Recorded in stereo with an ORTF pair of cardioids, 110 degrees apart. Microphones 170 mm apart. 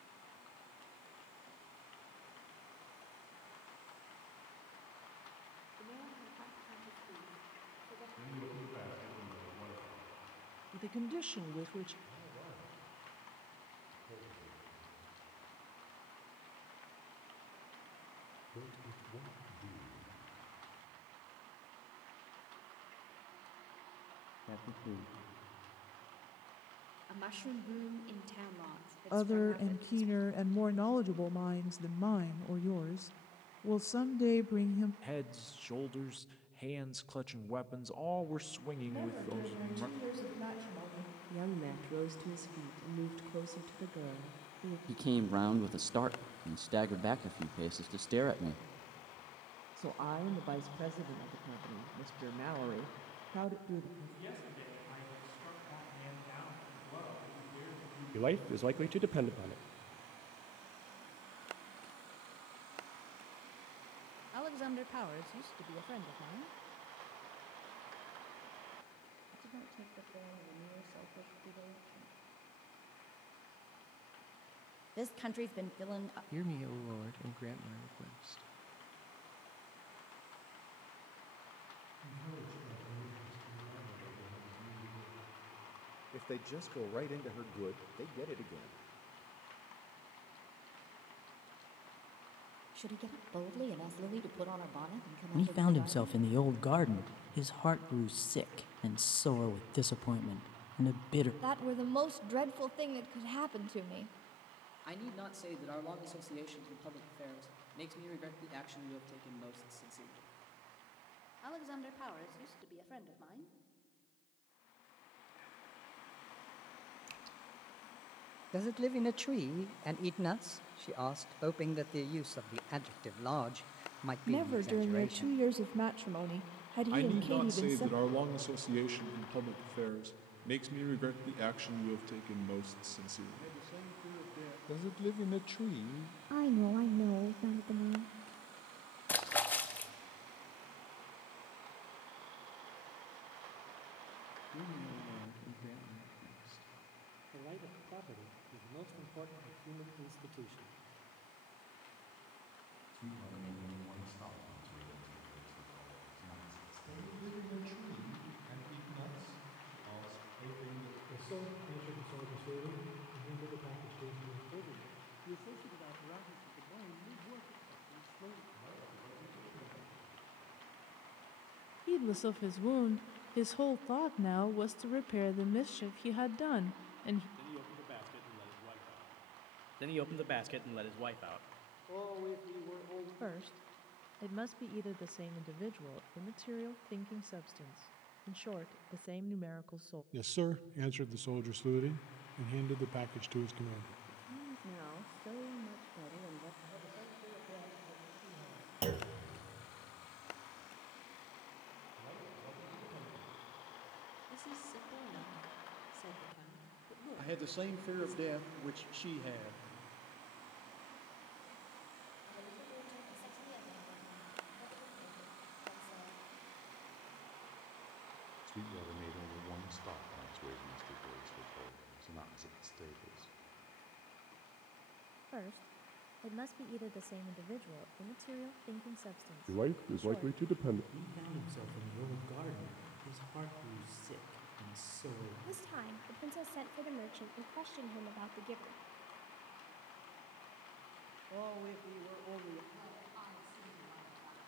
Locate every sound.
5.8 s a woman speaking: 5° right, 4 m
8.2 s a man speaking: 10° left, 6.5 m
10.7 s a woman speaking: 5° right, 0.9 m
12.1 s a man speaking: 35° right, 5 m
18.5 s a man speaking: 30° left, 4 m
24.5 s a man speaking: 70° left, 1.8 m
27.1 s a woman speaking: 60° right, 2.5 m
29.1 s a woman speaking: 20° left, 0.6 m
35.0 s a man speaking: straight ahead, 0.9 m
38.9 s a woman speaking: 25° right, 5.5 m
41.3 s a woman speaking: 55° right, 1.4 m
44.9 s a man speaking: 25° right, 0.9 m
49.8 s a woman speaking: 70° right, 1.2 m
54.0 s a woman speaking: 35° left, 8.5 m
58.1 s a man speaking: 45° right, 0.7 m
64.3 s a woman speaking: 65° right, 0.7 m
69.3 s a woman speaking: 70° right, 1.6 m
75.0 s a woman speaking: straight ahead, 1.3 m
76.3 s a man speaking: 5° right, 0.6 m
82.0 s a man speaking: 30° right, 10 m
86.1 s a man speaking: 20° left, 1.3 m
92.8 s a woman speaking: 35° right, 1.8 m
95.3 s a man speaking: 35° left, 0.7 m
101.4 s a woman speaking: 35° right, 0.8 m
104.8 s a man speaking: straight ahead, 3 m
111.4 s a woman speaking: straight ahead, 3 m
117.1 s dripping: 55° right, 2 m
118.5 s a man speaking: 5° right, 0.6 m
124.3 s a woman speaking: 35° right, 1.1 m
126.9 s a man speaking: 60° right, 1.6 m
133.3 s a man speaking: 55° right, 2.0 m
134.7 s a man speaking: 30° left, 0.8 m
136.3 s a woman speaking: 70° right, 0.6 m
139.1 s a splash: 10° left, 1.7 m
144.5 s a man speaking: 60° left, 2.5 m
147.3 s a man speaking: 40° right, 2 m
152.9 s a man speaking: 10° left, 8.5 m
156.9 s a man speaking: 60° right, 6.5 m
161.1 s a man speaking: 10° left, 5 m
164.5 s a man speaking: 40° left, 1.9 m
168.5 s a man speaking: 20° right, 10 m
171.9 s a woman speaking: 50° left, 0.6 m
177.4 s a man speaking: 35° right, 3 m
179.8 s a man speaking: 65° right, 1.1 m
181.9 s a man speaking: 30° left, 3.5 m
183.2 s a woman speaking: 5° right, 0.7 m
190.1 s a man speaking: 45° right, 0.6 m
194.1 s a woman speaking: 10° right, 1.4 m
196.6 s a man speaking: 25° right, 4.5 m
198.8 s a clunk: 40° right, 1.7 m
202.0 s a man speaking: 40° right, 6 m
204.3 s a woman speaking: 60° left, 3 m
207.2 s a man speaking: 35° right, 1.7 m
212.3 s a woman speaking: 60° left, 6 m
218.5 s a man speaking: 5° right, 2.5 m
225.3 s a woman speaking: 15° right, 1.0 m
229.5 s a man speaking: 30° right, 0.6 m
230.9 s a man speaking: 50° right, 2.5 m
235.4 s a woman speaking: 45° right, 1.5 m
241.3 s a man speaking: 60° right, 1.6 m
242.7 s a woman speaking: 25° right, 9 m